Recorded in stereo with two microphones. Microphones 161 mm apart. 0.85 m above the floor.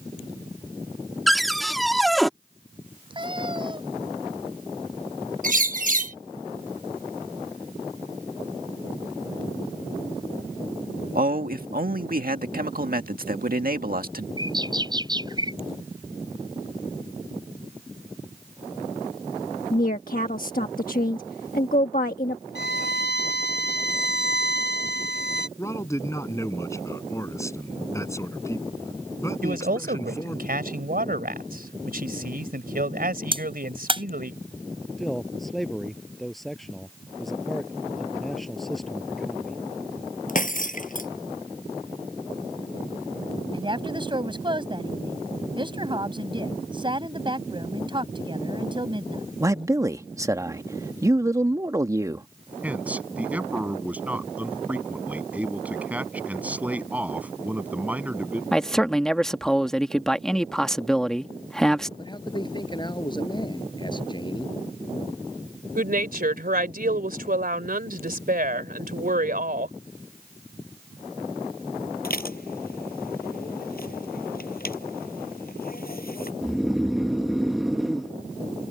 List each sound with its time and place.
1.3 s a cupboard door: centre (ahead or behind)
3.1 s a cat meowing: 30° right (ahead or behind)
5.4 s a bird: 55° right (ahead or behind)
11.2 s a man speaking: 60° right (ahead or behind)
14.4 s a bird: 25° right (ahead or behind)
19.7 s a woman speaking: 55° left (ahead or behind)
22.6 s a violin: 80° left
25.6 s a man speaking: 15° left (ahead or behind)
29.4 s a man speaking: 60° right (ahead or behind)
33.3 s a crack: 30° right (ahead or behind)
35.0 s a man speaking: centre (ahead or behind)
40.3 s breaking glass: 50° left (ahead or behind)
43.5 s a woman speaking: 30° right (ahead or behind)
49.4 s a man speaking: 20° right (ahead or behind)
52.6 s a man speaking: 10° right (ahead or behind)
58.5 s a man speaking: 5° left (ahead or behind)
62.0 s a man speaking: 25° left (ahead or behind)
65.8 s a woman speaking: 60° right (ahead or behind)
72.0 s dishes clattering: 60° left (ahead or behind)
76.4 s snoring: centre (ahead or behind)